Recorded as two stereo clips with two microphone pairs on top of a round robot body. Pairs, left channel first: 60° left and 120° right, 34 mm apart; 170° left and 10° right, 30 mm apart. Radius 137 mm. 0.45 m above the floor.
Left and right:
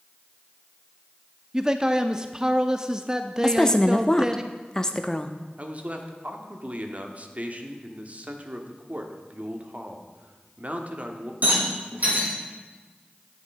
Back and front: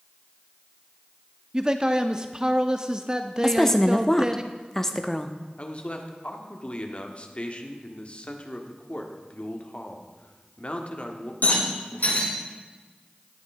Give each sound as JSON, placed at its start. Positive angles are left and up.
{"t": 1.5, "sound": "a man speaking", "azimuth_deg": -60, "distance_m": 0.8}
{"t": 3.4, "sound": "a woman speaking", "azimuth_deg": 105, "distance_m": 0.9}
{"t": 5.6, "sound": "a man speaking", "azimuth_deg": -155, "distance_m": 1.8}
{"t": 11.4, "sound": "a rattle", "azimuth_deg": -160, "distance_m": 7.0}